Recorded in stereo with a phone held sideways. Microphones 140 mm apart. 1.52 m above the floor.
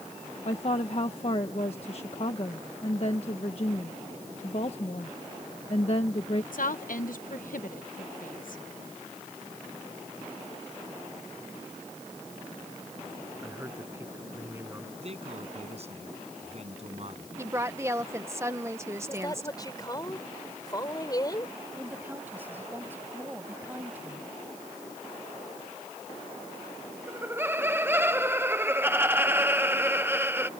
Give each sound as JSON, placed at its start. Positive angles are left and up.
{"t": 0.5, "sound": "a woman speaking", "side_deg": 50}
{"t": 6.5, "sound": "a woman speaking", "side_deg": 75}
{"t": 13.4, "sound": "a man speaking", "side_deg": -20}
{"t": 15.0, "sound": "a man speaking", "side_deg": -50}
{"t": 17.4, "sound": "a woman speaking", "side_deg": -20}
{"t": 19.1, "sound": "a woman speaking", "side_deg": 30}
{"t": 21.8, "sound": "a woman speaking", "side_deg": -15}
{"t": 27.1, "sound": "laughter", "side_deg": -15}